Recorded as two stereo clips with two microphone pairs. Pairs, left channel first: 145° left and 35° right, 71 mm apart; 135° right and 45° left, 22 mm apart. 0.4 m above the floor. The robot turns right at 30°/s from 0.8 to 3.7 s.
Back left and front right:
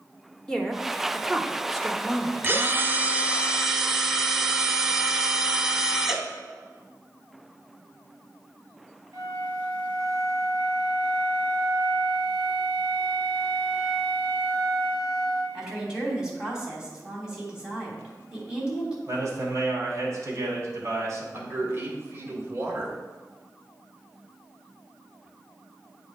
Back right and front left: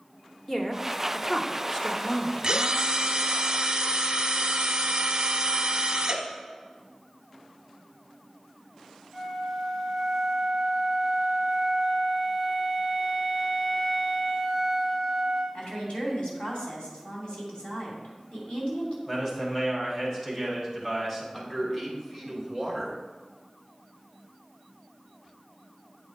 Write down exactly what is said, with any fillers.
Here, the top is going on. After enduring this process as long as he desired, the Indian... Let us then lay our heads together to devise under eight feet of water.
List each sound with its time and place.
0.5 s a woman speaking: 155° right, 0.8 m; by 2.3 s 110° right, 0.8 m
2.4 s a drill: 5° left, 0.7 m; by 6.2 s 45° left, 0.7 m
9.1 s a flute: 45° right, 3 m
15.5 s a woman speaking: 115° right, 2.5 m
19.1 s a man speaking: 65° right, 2.5 m
21.3 s a man speaking: 75° right, 2 m